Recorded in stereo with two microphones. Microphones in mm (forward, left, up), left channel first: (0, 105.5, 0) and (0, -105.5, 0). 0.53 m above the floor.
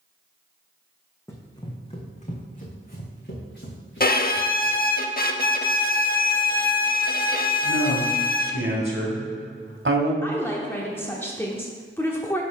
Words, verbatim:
No, she answered. I won't. I like writing such things, but of course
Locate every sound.
1.3 s running footsteps: 10° left (ahead or behind), 1.8 m; by 4.8 s 65° left (ahead or behind), 3.5 m
4.0 s a violin: 45° left (ahead or behind), 0.6 m
7.6 s a man speaking: 75° right (ahead or behind), 2.5 m
10.2 s a woman speaking: 10° left (ahead or behind), 0.9 m